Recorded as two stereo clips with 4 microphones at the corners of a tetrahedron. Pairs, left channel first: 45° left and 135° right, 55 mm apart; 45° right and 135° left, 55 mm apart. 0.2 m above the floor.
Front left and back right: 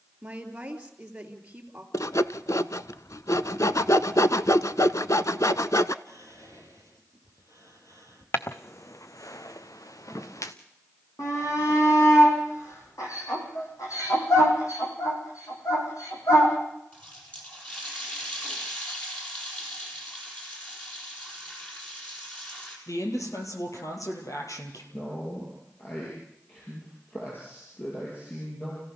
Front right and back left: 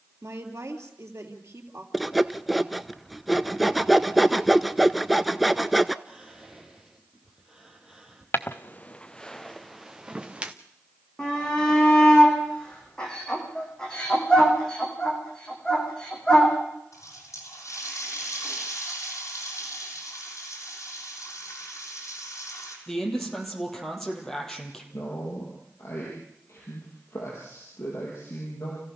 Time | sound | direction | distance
0.2 | a woman speaking | 160° left | 3.5 m
1.9 | sawing | 45° left | 0.6 m
6.0 | whispering | 55° left | 5 m
8.3 | footsteps | straight ahead | 1.0 m
11.2 | a shout | 30° left | 9 m
16.9 | a running tap | 25° right | 5 m
22.9 | a man speaking | 40° left | 5 m
24.9 | a man speaking | 5° right | 6 m